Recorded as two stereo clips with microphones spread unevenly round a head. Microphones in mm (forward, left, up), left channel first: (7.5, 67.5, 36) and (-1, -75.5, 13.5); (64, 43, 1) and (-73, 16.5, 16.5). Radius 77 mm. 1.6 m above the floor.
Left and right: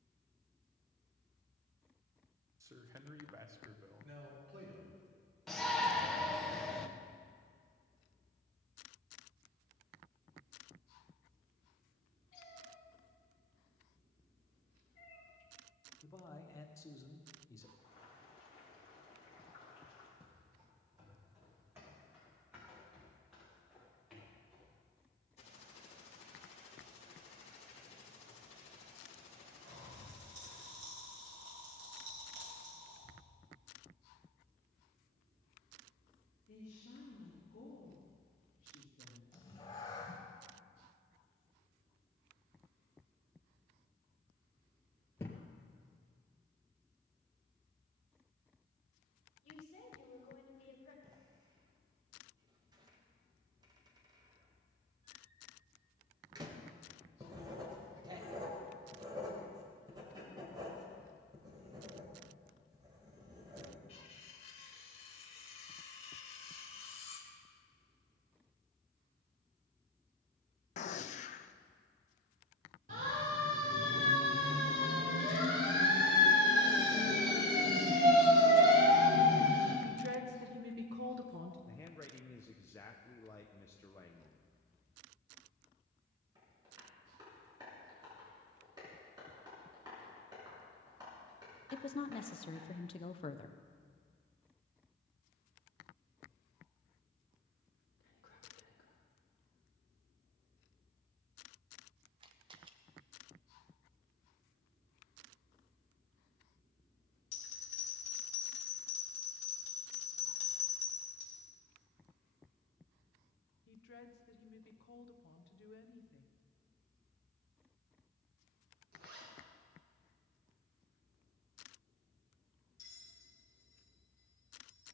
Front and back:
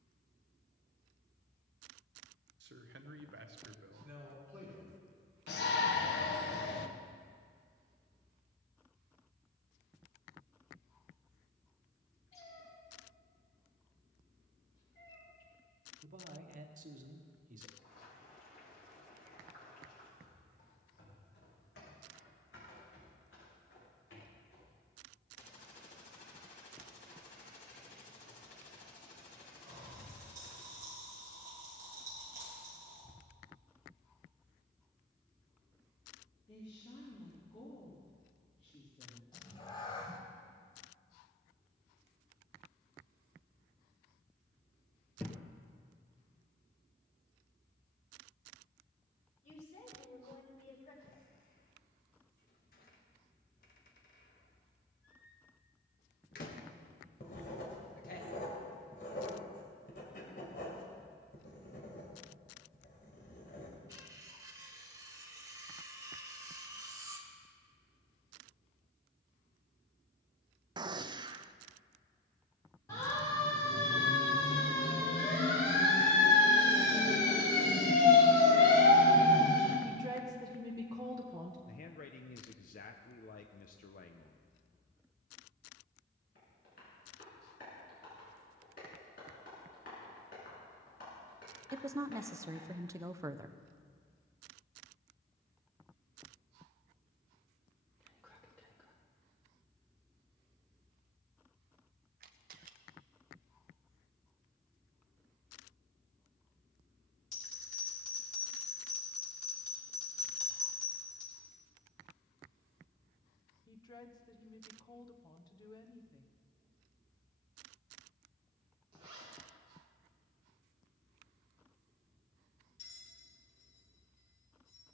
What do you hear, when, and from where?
2.6 s a man speaking: 165° right, 1.0 m
4.0 s a man speaking: 90° right, 4.5 m
5.5 s a shout: 5° right, 1.3 m
12.3 s a cat meowing: 55° left, 6 m
16.0 s a man speaking: 155° left, 1.3 m
17.8 s boiling: 30° left, 6 m
20.2 s running footsteps: 35° right, 4 m; by 24.7 s 5° right, 9.5 m
25.4 s typing on a keyboard: 40° left, 6.5 m
29.6 s a pop: 95° right, 6 m
36.5 s a woman speaking: 50° left, 3.5 m
39.3 s a cat meowing: 55° left, 1.7 m
45.2 s a thud: 95° left, 1.7 m
49.4 s a woman speaking: 45° left, 6.5 m
51.0 s a door slam: 30° right, 1.3 m
57.2 s writing: 25° right, 2.5 m
63.9 s cutlery clinking: 130° left, 1.7 m
70.8 s a gunshot: 130° left, 0.5 m
72.9 s a siren: 60° right, 5 m; by 79.7 s 25° right, 7.5 m
79.8 s a woman speaking: 100° right, 1.5 m
81.7 s a man speaking: 25° left, 0.6 m
86.3 s tapping: 30° right, 6 m
91.7 s a woman speaking: 130° left, 0.6 m
98.0 s whispering: 95° left, 1.5 m
102.2 s a camera shutter: 155° right, 0.6 m
107.3 s a bell: 40° left, 5 m
113.7 s a woman speaking: 70° left, 1.0 m
118.9 s a zipper: 110° right, 2.5 m
122.8 s a bell: 20° left, 6 m